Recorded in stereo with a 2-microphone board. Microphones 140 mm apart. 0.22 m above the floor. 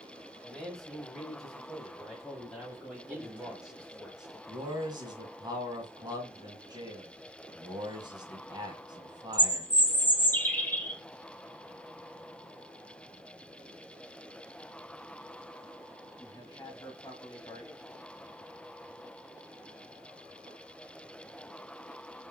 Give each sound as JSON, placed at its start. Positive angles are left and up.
{"t": 0.4, "sound": "a man speaking", "side_deg": 5, "distance_m": 1.1}
{"t": 3.1, "sound": "a man speaking", "side_deg": -5, "distance_m": 1.0}
{"t": 4.5, "sound": "a man speaking", "side_deg": -30, "distance_m": 1.3}
{"t": 9.3, "sound": "a bird", "side_deg": 15, "distance_m": 1.1}
{"t": 16.2, "sound": "a man speaking", "side_deg": 25, "distance_m": 1.2}